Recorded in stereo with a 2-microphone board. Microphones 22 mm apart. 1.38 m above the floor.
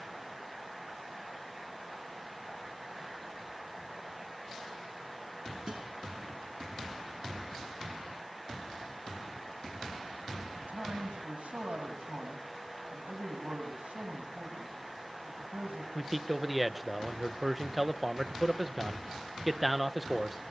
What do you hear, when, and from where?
5.7 s a guitar: 35° right (ahead or behind), 5 m
10.6 s a man speaking: 60° right (ahead or behind), 7 m
15.9 s a man speaking: centre (ahead or behind), 1.1 m